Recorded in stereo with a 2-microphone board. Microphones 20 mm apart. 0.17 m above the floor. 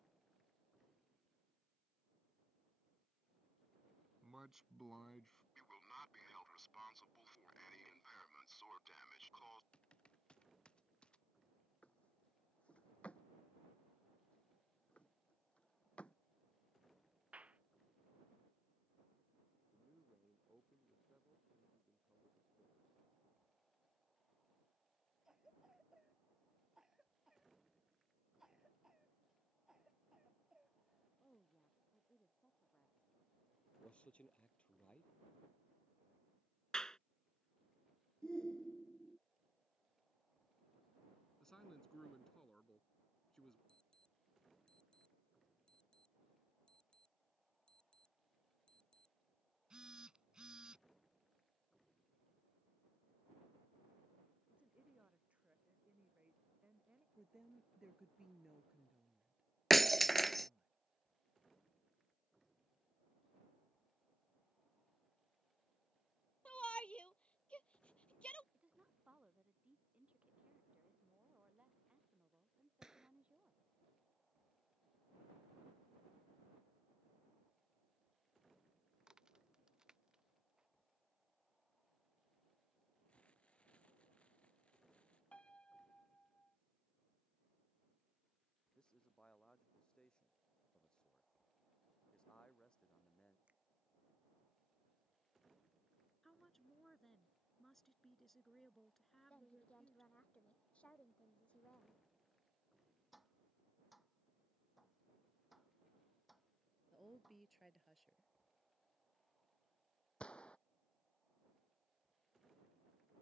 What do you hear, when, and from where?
4.2 s a man speaking: 30° right (ahead or behind); by 5.5 s 25° left (ahead or behind)
5.5 s a man speaking: 10° left (ahead or behind)
9.7 s typing on a keyboard: 50° left (ahead or behind)
11.8 s a drawer: 70° left (ahead or behind)
17.3 s a clap: 85° right
19.7 s a man speaking: 75° right (ahead or behind)
25.2 s a cough: 25° right (ahead or behind)
31.2 s a woman speaking: 80° left
33.8 s a man speaking: 70° left (ahead or behind)
36.7 s a clap: 35° left (ahead or behind)
38.2 s a shout: 40° left (ahead or behind)
41.4 s a man speaking: 25° left (ahead or behind)
43.7 s an alarm: 40° left (ahead or behind)
49.7 s a phone buzzing: 40° right (ahead or behind)
54.5 s a woman speaking: 80° right
57.2 s a woman speaking: 25° right (ahead or behind)
59.7 s breaking glass: 5° left (ahead or behind)
66.5 s a shout: 65° left (ahead or behind)
68.5 s a woman speaking: 70° right (ahead or behind)
72.8 s a gunshot: 25° right (ahead or behind)
79.0 s a crack: 35° right (ahead or behind)
83.0 s crumpling: 70° left (ahead or behind)
85.3 s a piano: 75° left (ahead or behind)
88.8 s a man speaking: 40° left (ahead or behind)
93.5 s a finger snap: 80° right
96.2 s a woman speaking: 10° left (ahead or behind)
99.3 s a woman speaking: 75° left (ahead or behind)
103.1 s tapping: 5° right (ahead or behind)
106.9 s a woman speaking: centre (ahead or behind)
110.2 s a gunshot: 55° left (ahead or behind)